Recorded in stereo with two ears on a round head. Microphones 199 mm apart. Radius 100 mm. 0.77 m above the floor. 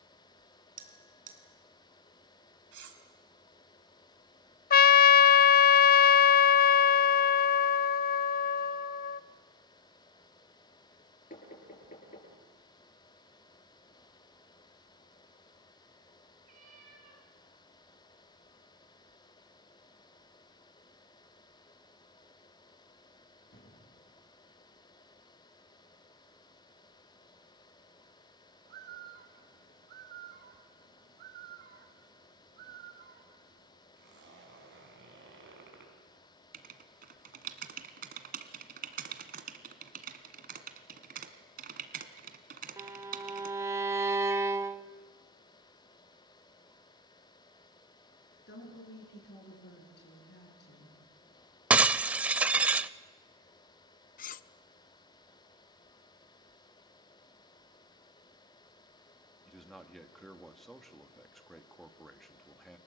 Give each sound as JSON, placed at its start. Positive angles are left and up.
{"t": 0.8, "sound": "a bell", "side_deg": -35, "distance_m": 4.0}
{"t": 2.7, "sound": "cutlery clinking", "side_deg": -75, "distance_m": 3.5}
{"t": 4.7, "sound": "a trumpet", "side_deg": 40, "distance_m": 0.6}
{"t": 11.3, "sound": "knocking", "side_deg": 35, "distance_m": 8.0}
{"t": 16.4, "sound": "a cat meowing", "side_deg": -35, "distance_m": 9.0}
{"t": 23.4, "sound": "a whoosh", "side_deg": 50, "distance_m": 7.0}
{"t": 28.6, "sound": "a bird", "side_deg": -45, "distance_m": 2.5}
{"t": 34.0, "sound": "a zipper", "side_deg": -50, "distance_m": 6.5}
{"t": 36.5, "sound": "writing", "side_deg": -40, "distance_m": 2.0}
{"t": 42.8, "sound": "a violin", "side_deg": -15, "distance_m": 0.7}
{"t": 48.5, "sound": "a woman speaking", "side_deg": 50, "distance_m": 9.0}
{"t": 51.7, "sound": "breaking glass", "side_deg": -5, "distance_m": 0.6}
{"t": 54.2, "sound": "cutlery clinking", "side_deg": 35, "distance_m": 0.5}
{"t": 59.5, "sound": "a man speaking", "side_deg": 0, "distance_m": 1.5}